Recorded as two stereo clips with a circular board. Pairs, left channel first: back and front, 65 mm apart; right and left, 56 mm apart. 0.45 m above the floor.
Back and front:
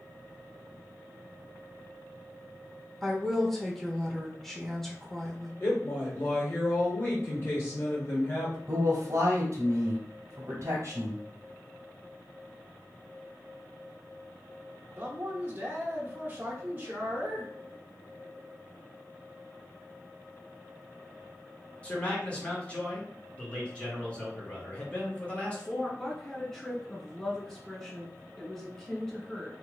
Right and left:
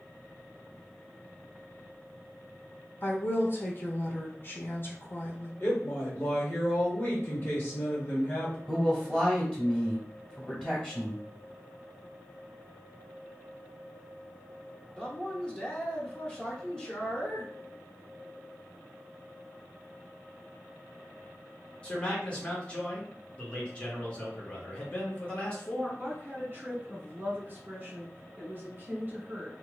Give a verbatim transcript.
I will take your letter, she answered quietly. It might lie here all week in case none of them happen. Who will fly to me for protection? Someone's dead for certain sure. Sir Magnus Mountjoy, the late General's elder brother, had been for the last four. Buck had a trick of love expression that was akin to her.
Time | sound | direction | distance
3.0 | a woman speaking | 95° right | 0.9 m
5.6 | a woman speaking | 140° right | 1.5 m
8.7 | a man speaking | 25° right | 1.2 m
15.0 | a man speaking | 30° right | 0.8 m
21.8 | a man speaking | 130° right | 1.3 m
26.0 | a woman speaking | 105° left | 1.5 m